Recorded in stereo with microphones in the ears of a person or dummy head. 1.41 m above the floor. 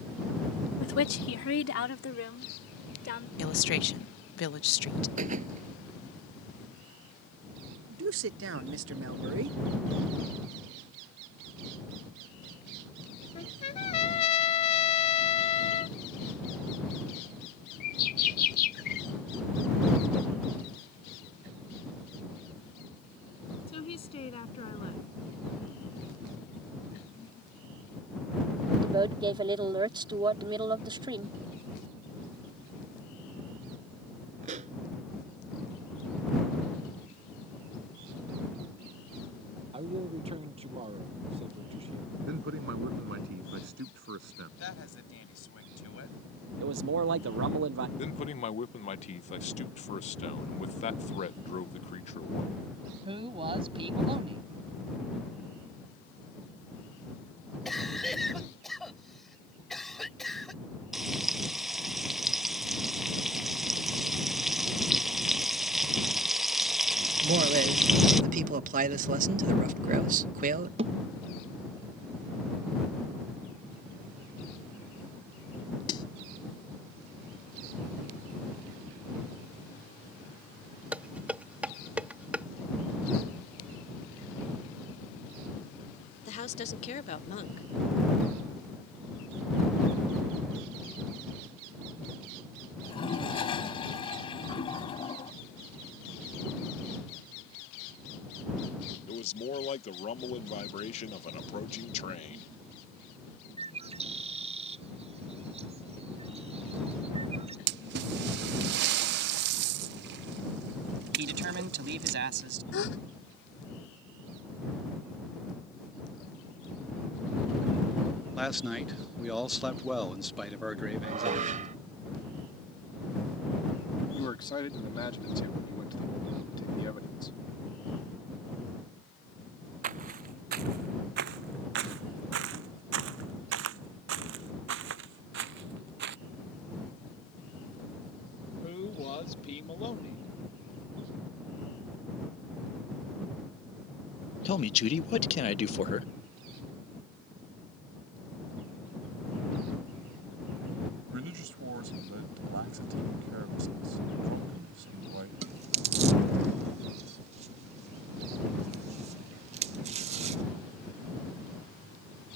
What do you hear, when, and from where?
0.8 s a woman speaking: 80° left; by 3.3 s 55° left (ahead or behind)
3.4 s a woman speaking: 75° left (ahead or behind)
5.2 s a thud: 40° right (ahead or behind)
7.9 s a man speaking: 65° right (ahead or behind)
13.3 s a trumpet: 35° left (ahead or behind)
17.8 s a bird: 50° left (ahead or behind)
23.7 s a woman speaking: 30° left (ahead or behind)
28.8 s a woman speaking: 25° right (ahead or behind)
34.4 s a pop: 40° right (ahead or behind)
39.7 s a man speaking: 30° right (ahead or behind)
42.2 s a man speaking: 60° right (ahead or behind)
44.6 s a woman speaking: 80° left
46.6 s a man speaking: 70° right (ahead or behind)
48.0 s a man speaking: 40° left (ahead or behind)
53.0 s a man speaking: 30° right (ahead or behind)
57.6 s a cough: centre (ahead or behind)
60.9 s frying: centre (ahead or behind)
67.2 s a man speaking: 50° right (ahead or behind)
70.8 s a thud: 35° right (ahead or behind)
75.9 s a snare drum: 30° left (ahead or behind)
80.9 s dishes clattering: 5° right (ahead or behind)
86.2 s a woman speaking: 40° left (ahead or behind)
92.8 s a toilet flushing: 30° left (ahead or behind)
99.1 s a man speaking: 40° left (ahead or behind)
103.6 s a bird: 30° right (ahead or behind)
107.7 s a splash: 60° right (ahead or behind)
111.2 s a man speaking: 60° right (ahead or behind)
112.7 s a gasp: 75° left (ahead or behind)
118.4 s a man speaking: centre (ahead or behind)
121.0 s dishes clattering: 40° right (ahead or behind)
124.1 s a man speaking: 25° left (ahead or behind)
129.8 s footsteps: 45° right (ahead or behind); by 136.2 s 65° right (ahead or behind)
138.6 s a man speaking: 35° left (ahead or behind)
144.4 s a man speaking: 40° left (ahead or behind)
151.1 s a man speaking: 70° right (ahead or behind)
155.4 s chewing: 35° right (ahead or behind)